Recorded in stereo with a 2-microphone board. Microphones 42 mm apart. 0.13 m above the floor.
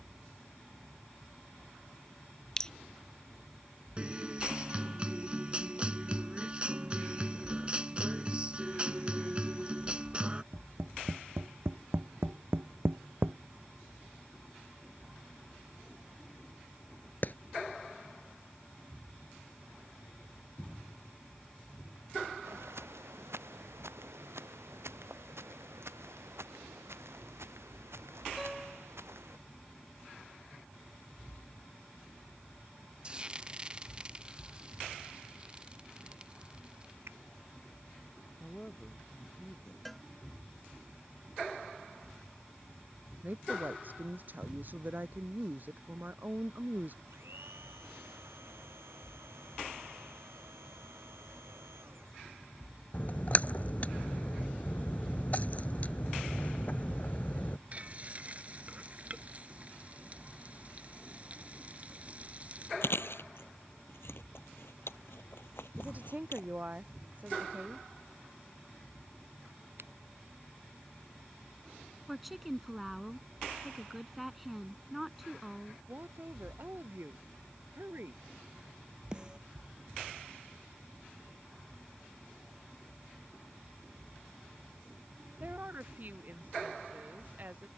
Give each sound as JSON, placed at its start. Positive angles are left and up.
{"t": 2.6, "sound": "dripping", "side_deg": 20}
{"t": 4.0, "sound": "a guitar", "side_deg": -30}
{"t": 10.5, "sound": "tapping", "side_deg": -70}
{"t": 17.2, "sound": "a clap", "side_deg": 45}
{"t": 22.4, "sound": "footsteps", "side_deg": -80}
{"t": 28.4, "sound": "a piano", "side_deg": 0}
{"t": 33.0, "sound": "frying", "side_deg": -20}
{"t": 37.1, "sound": "a finger snap", "side_deg": -70}
{"t": 38.4, "sound": "a woman speaking", "side_deg": 15}
{"t": 39.9, "sound": "a cowbell", "side_deg": 5}
{"t": 43.2, "sound": "a woman speaking", "side_deg": -50}
{"t": 47.1, "sound": "a blender", "side_deg": -85}
{"t": 52.9, "sound": "a splash", "side_deg": 40}
{"t": 57.7, "sound": "frying", "side_deg": -35}
{"t": 62.8, "sound": "chewing", "side_deg": 70}
{"t": 65.8, "sound": "a woman speaking", "side_deg": -40}
{"t": 69.8, "sound": "scissors", "side_deg": -65}
{"t": 72.1, "sound": "a woman speaking", "side_deg": -5}
{"t": 75.9, "sound": "a woman speaking", "side_deg": -60}
{"t": 79.1, "sound": "a snare drum", "side_deg": -25}
{"t": 85.4, "sound": "a woman speaking", "side_deg": -40}